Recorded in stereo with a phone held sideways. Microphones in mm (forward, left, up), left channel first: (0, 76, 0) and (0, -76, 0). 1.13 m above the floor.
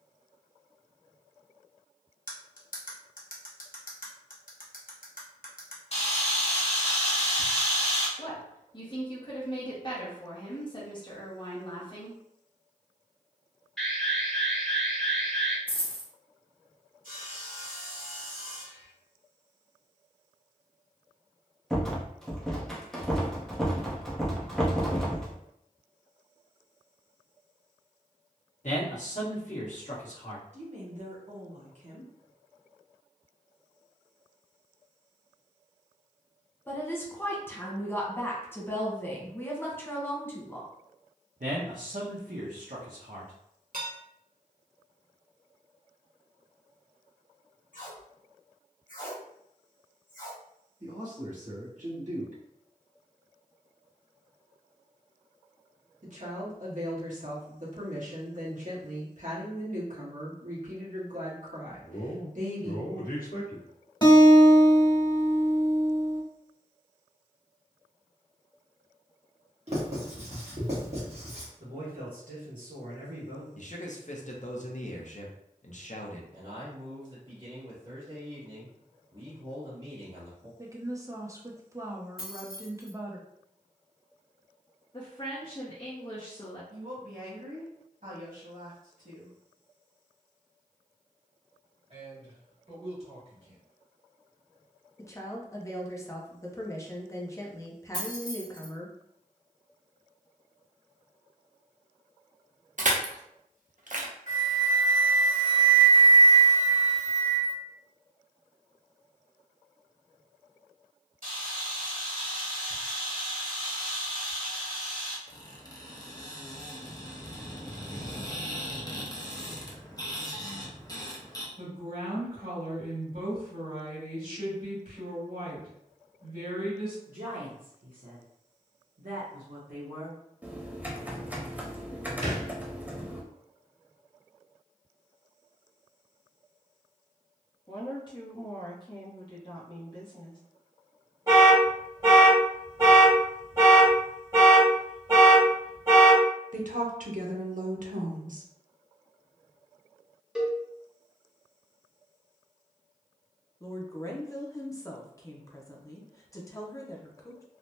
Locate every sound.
2.3 s cutlery clinking: 70° left (ahead or behind), 0.8 m
5.9 s a camera shutter: 45° left (ahead or behind), 0.8 m
8.2 s a woman speaking: 35° left (ahead or behind), 1.3 m
13.8 s an alarm: 5° left (ahead or behind), 1.2 m
15.7 s a dropped coin: 40° left (ahead or behind), 0.5 m
17.0 s sawing: 70° right (ahead or behind), 1.3 m
21.7 s a rattle: 5° left (ahead or behind), 0.7 m
28.6 s a man speaking: 55° left (ahead or behind), 1.1 m
30.5 s a woman speaking: 55° right (ahead or behind), 1.0 m
36.7 s a woman speaking: 15° left (ahead or behind), 0.8 m
41.4 s a man speaking: 65° right (ahead or behind), 0.7 m
43.7 s dishes clattering: 75° right (ahead or behind), 1.0 m
47.7 s tape being pulled: 65° left (ahead or behind), 1.0 m
50.8 s a man speaking: 55° right (ahead or behind), 1.8 m
56.0 s a woman speaking: 60° right (ahead or behind), 1.2 m
61.8 s a man speaking: 70° left (ahead or behind), 1.2 m
64.0 s a guitar: 30° left (ahead or behind), 1.0 m
69.7 s writing: 50° right (ahead or behind), 1.1 m
71.6 s a man speaking: 75° right (ahead or behind), 1.5 m
73.5 s a man speaking: 55° left (ahead or behind), 0.6 m
76.3 s a man speaking: 40° right (ahead or behind), 1.5 m
80.6 s a woman speaking: 20° right (ahead or behind), 0.6 m
82.2 s keys jangling: 90° left, 0.9 m
84.9 s a woman speaking: 35° left (ahead or behind), 0.6 m
86.7 s a woman speaking: 65° right (ahead or behind), 1.4 m
91.9 s a man speaking: 45° right (ahead or behind), 1.8 m
95.0 s a woman speaking: 20° left (ahead or behind), 0.6 m
97.9 s keys jangling: 30° left (ahead or behind), 1.1 m
102.8 s crushing: 60° right (ahead or behind), 0.6 m
104.3 s a flute: 60° right (ahead or behind), 1.3 m
111.2 s a camera shutter: 75° right (ahead or behind), 1.1 m
115.3 s a squeak: 25° left (ahead or behind), 0.7 m
121.6 s a woman speaking: 75° right (ahead or behind), 1.6 m
127.1 s a woman speaking: 80° right, 0.8 m
130.4 s typing on a keyboard: 10° right (ahead or behind), 0.6 m
132.2 s a thud: 50° left (ahead or behind), 1.5 m
137.7 s a woman speaking: 30° left (ahead or behind), 0.7 m
141.3 s an alarm: 25° right (ahead or behind), 1.6 m
146.5 s a woman speaking: 65° right (ahead or behind), 0.6 m
150.3 s a cowbell: 5° right (ahead or behind), 0.7 m
153.6 s a woman speaking: 25° left (ahead or behind), 0.5 m